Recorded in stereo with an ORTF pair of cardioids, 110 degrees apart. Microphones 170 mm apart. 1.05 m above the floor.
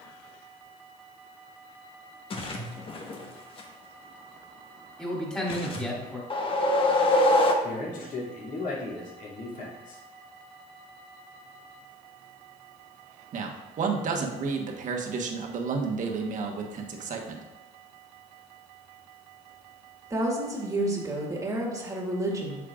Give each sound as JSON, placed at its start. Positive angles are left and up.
{"t": 2.3, "sound": "a splash", "azimuth_deg": 35, "distance_m": 1.3}
{"t": 5.0, "sound": "a man speaking", "azimuth_deg": 5, "distance_m": 2.5}
{"t": 6.3, "sound": "a whoosh", "azimuth_deg": 35, "distance_m": 1.0}
{"t": 7.6, "sound": "a man speaking", "azimuth_deg": 55, "distance_m": 3.0}
{"t": 13.3, "sound": "a man speaking", "azimuth_deg": -55, "distance_m": 1.4}
{"t": 20.1, "sound": "a woman speaking", "azimuth_deg": -20, "distance_m": 2.0}